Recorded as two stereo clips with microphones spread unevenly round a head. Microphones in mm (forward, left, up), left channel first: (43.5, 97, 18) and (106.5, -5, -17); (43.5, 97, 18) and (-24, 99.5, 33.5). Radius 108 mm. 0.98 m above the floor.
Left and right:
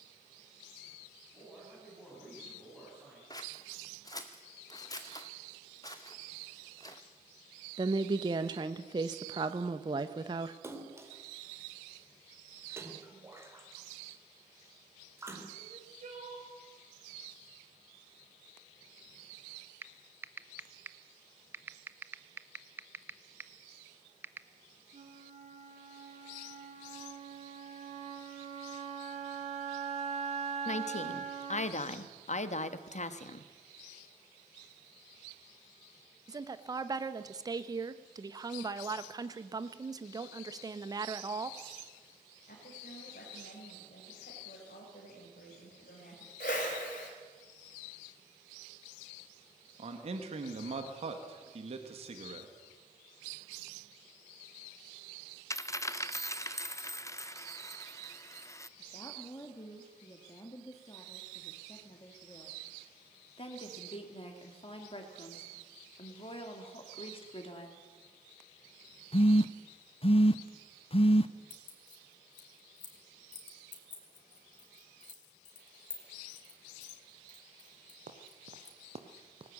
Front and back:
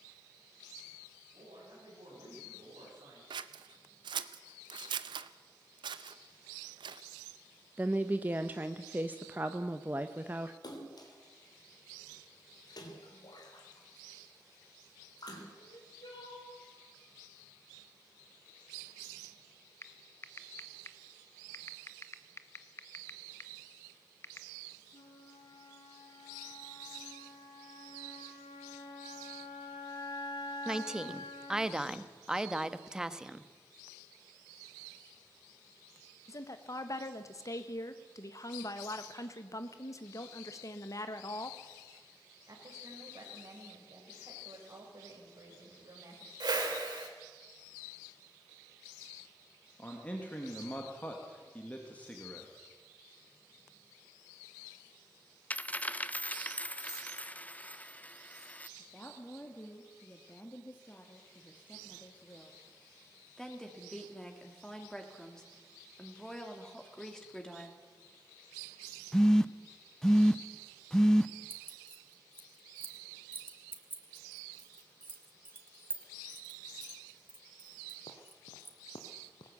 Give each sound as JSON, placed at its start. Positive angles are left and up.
{"t": 1.3, "sound": "a man speaking", "azimuth_deg": -150, "distance_m": 9.0}
{"t": 3.3, "sound": "scissors", "azimuth_deg": -160, "distance_m": 0.5}
{"t": 7.8, "sound": "a woman speaking", "azimuth_deg": -105, "distance_m": 0.7}
{"t": 10.6, "sound": "a splash", "azimuth_deg": 10, "distance_m": 3.0}
{"t": 15.6, "sound": "crying", "azimuth_deg": -40, "distance_m": 4.0}
{"t": 19.8, "sound": "typing on a keyboard", "azimuth_deg": -5, "distance_m": 0.8}
{"t": 24.9, "sound": "a flute", "azimuth_deg": -25, "distance_m": 3.5}
{"t": 30.6, "sound": "a woman speaking", "azimuth_deg": 95, "distance_m": 1.3}
{"t": 36.3, "sound": "a woman speaking", "azimuth_deg": -15, "distance_m": 1.3}
{"t": 42.5, "sound": "a woman speaking", "azimuth_deg": 155, "distance_m": 4.0}
{"t": 46.4, "sound": "a whoosh", "azimuth_deg": 165, "distance_m": 3.0}
{"t": 49.8, "sound": "a man speaking", "azimuth_deg": -70, "distance_m": 1.6}
{"t": 55.5, "sound": "a dropped coin", "azimuth_deg": 75, "distance_m": 0.7}
{"t": 58.8, "sound": "a woman speaking", "azimuth_deg": 60, "distance_m": 2.0}
{"t": 63.4, "sound": "a woman speaking", "azimuth_deg": 75, "distance_m": 2.5}
{"t": 69.1, "sound": "a phone buzzing", "azimuth_deg": 75, "distance_m": 0.9}
{"t": 71.5, "sound": "keys jangling", "azimuth_deg": 120, "distance_m": 3.0}
{"t": 78.1, "sound": "footsteps", "azimuth_deg": -40, "distance_m": 2.0}